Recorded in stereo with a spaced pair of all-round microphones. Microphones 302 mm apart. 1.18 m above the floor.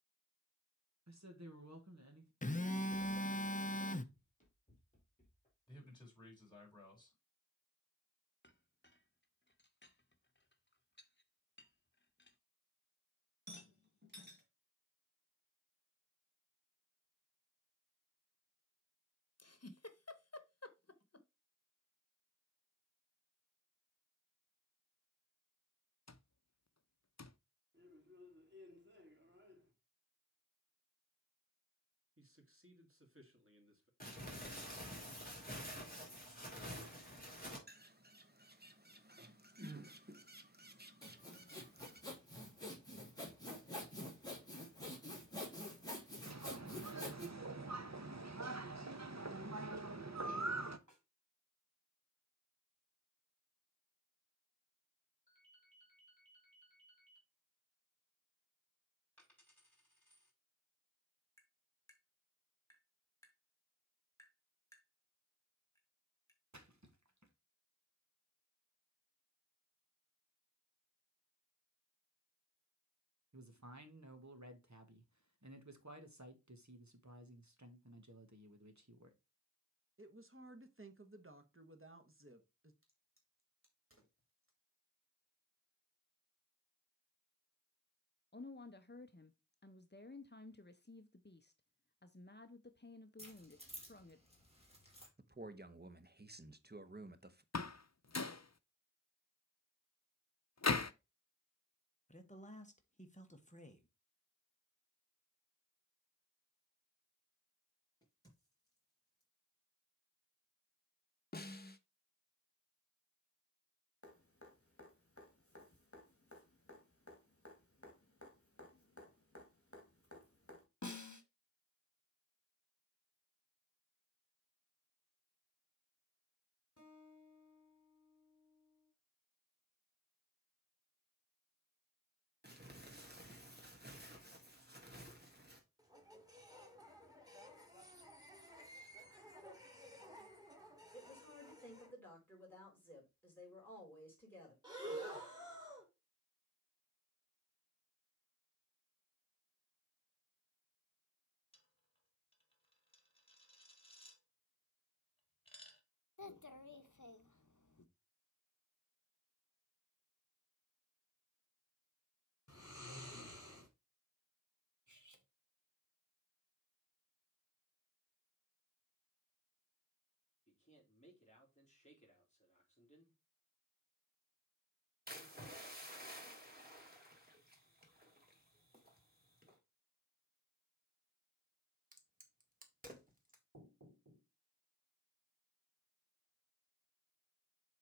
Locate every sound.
1.1 s a woman speaking: 60° right (ahead or behind), 1.4 m
2.4 s a phone buzzing: 25° left (ahead or behind), 0.5 m
4.1 s running footsteps: 25° left (ahead or behind), 3 m
5.7 s a man speaking: 15° left (ahead or behind), 4.5 m
8.4 s a clink: 35° left (ahead or behind), 0.8 m
13.5 s a rattle: 35° right (ahead or behind), 2.5 m
19.4 s a giggle: 55° left (ahead or behind), 0.8 m
26.1 s an alarm clock: 60° left (ahead or behind), 0.6 m
27.7 s a man speaking: 35° right (ahead or behind), 2.5 m
32.2 s a man speaking: 45° right (ahead or behind), 1.9 m
34.0 s crumpling: 30° left (ahead or behind), 3.5 m
37.7 s a bird: 30° right (ahead or behind), 0.9 m
41.0 s sawing: 10° left (ahead or behind), 3 m
46.3 s a bird: 60° right (ahead or behind), 0.8 m
50.9 s a snare drum: 85° right, 3 m
55.3 s a ringtone: 25° left (ahead or behind), 4 m
59.2 s a dropped coin: 5° left (ahead or behind), 4.5 m
61.4 s tapping: 10° left (ahead or behind), 1.9 m
66.5 s a splash: 65° right (ahead or behind), 1.5 m
73.3 s a man speaking: 65° right (ahead or behind), 1.4 m
80.0 s a woman speaking: 45° right (ahead or behind), 1.0 m
82.8 s a crack: 45° right (ahead or behind), 2.5 m
88.3 s a woman speaking: 35° left (ahead or behind), 0.6 m
93.2 s keys jangling: 20° right (ahead or behind), 2.5 m
95.2 s a man speaking: 35° right (ahead or behind), 0.8 m
97.5 s a door slam: 60° left (ahead or behind), 0.6 m
102.1 s a man speaking: 25° left (ahead or behind), 1.3 m
108.0 s a crack: 15° left (ahead or behind), 4 m
111.3 s a snare drum: 30° left (ahead or behind), 0.7 m
114.0 s dripping: 50° left (ahead or behind), 2.5 m
120.8 s a snare drum: 70° left (ahead or behind), 1.1 m
126.8 s a guitar: 55° left (ahead or behind), 2.5 m
132.4 s crumpling: 35° right (ahead or behind), 1.8 m
135.8 s a squeak: 10° right (ahead or behind), 1.5 m
140.9 s a woman speaking: 5° left (ahead or behind), 4.5 m
144.6 s breathing: 15° right (ahead or behind), 3 m
151.5 s a dropped coin: 20° left (ahead or behind), 1.4 m
156.2 s a child speaking: 75° left (ahead or behind), 0.9 m
162.5 s snoring: 55° left (ahead or behind), 2.5 m
164.9 s cutlery clinking: 75° right (ahead or behind), 1.4 m
170.5 s a man speaking: 25° left (ahead or behind), 3.5 m
175.1 s a splash: 30° right (ahead or behind), 1.9 m
181.9 s a crack: 30° right (ahead or behind), 1.8 m
183.5 s knocking: 85° right, 3.5 m